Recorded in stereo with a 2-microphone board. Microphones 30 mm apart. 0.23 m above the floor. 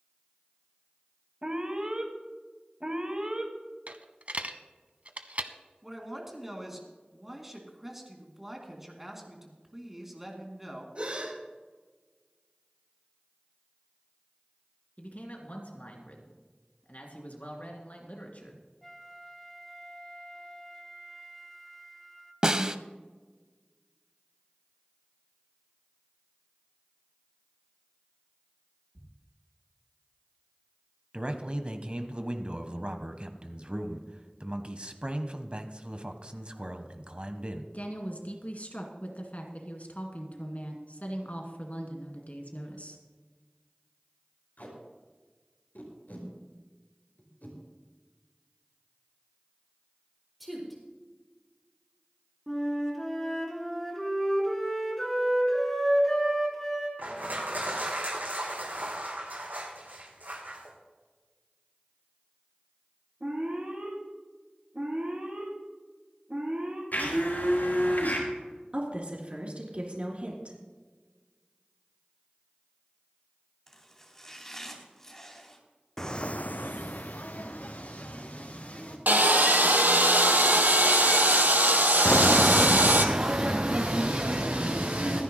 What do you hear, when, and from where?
1.4 s an alarm: 25° right (ahead or behind), 1.5 m
3.9 s a dropped coin: 45° right (ahead or behind), 0.8 m
5.8 s a man speaking: 5° right (ahead or behind), 2.5 m
10.9 s a gasp: 45° right (ahead or behind), 6.5 m
15.0 s a man speaking: 55° left (ahead or behind), 2.5 m
18.8 s a flute: 10° left (ahead or behind), 1.3 m
22.4 s a snare drum: 25° right (ahead or behind), 0.6 m
28.9 s a thud: 65° right (ahead or behind), 5 m
31.1 s a man speaking: 35° right (ahead or behind), 1.1 m
37.7 s a woman speaking: 55° left (ahead or behind), 2 m
44.6 s tape being pulled: 70° left (ahead or behind), 4.5 m
50.4 s a woman speaking: centre (ahead or behind), 5.5 m
52.5 s a flute: 10° left (ahead or behind), 3 m
57.0 s crushing: 75° right (ahead or behind), 4 m
63.2 s an alarm: 40° right (ahead or behind), 6 m
66.9 s a blender: 75° left (ahead or behind), 5.5 m
68.7 s a woman speaking: 45° right (ahead or behind), 3.5 m
73.7 s chopping: 10° left (ahead or behind), 2 m
76.0 s footsteps: 15° left (ahead or behind), 0.7 m; by 79.0 s 50° left (ahead or behind), 3.5 m
79.1 s sawing: 75° right (ahead or behind), 1.1 m
82.0 s footsteps: 45° left (ahead or behind), 1.0 m; by 85.2 s 60° right (ahead or behind), 4 m